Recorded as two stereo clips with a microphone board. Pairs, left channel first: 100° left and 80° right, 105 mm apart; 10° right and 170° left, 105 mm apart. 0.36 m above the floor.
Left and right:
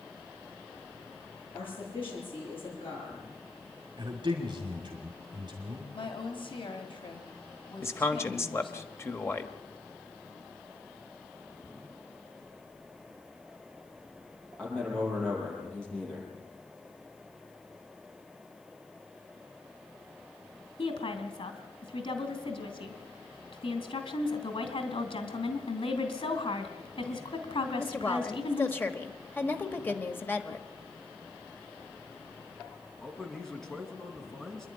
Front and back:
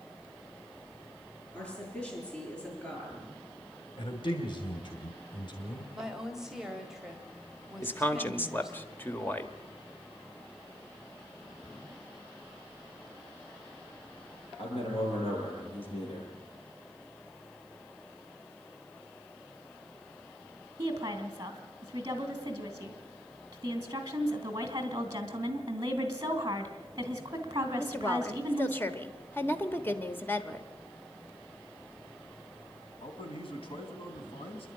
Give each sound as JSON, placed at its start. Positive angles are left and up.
{"t": 1.5, "sound": "a woman speaking", "azimuth_deg": 65, "distance_m": 8.0}
{"t": 4.0, "sound": "a man speaking", "azimuth_deg": -45, "distance_m": 2.0}
{"t": 5.9, "sound": "a woman speaking", "azimuth_deg": 85, "distance_m": 1.8}
{"t": 7.8, "sound": "a man speaking", "azimuth_deg": 50, "distance_m": 1.2}
{"t": 14.6, "sound": "a man speaking", "azimuth_deg": 20, "distance_m": 7.5}
{"t": 20.8, "sound": "a woman speaking", "azimuth_deg": 115, "distance_m": 3.0}
{"t": 27.8, "sound": "a woman speaking", "azimuth_deg": 45, "distance_m": 1.2}
{"t": 33.0, "sound": "a man speaking", "azimuth_deg": 15, "distance_m": 3.0}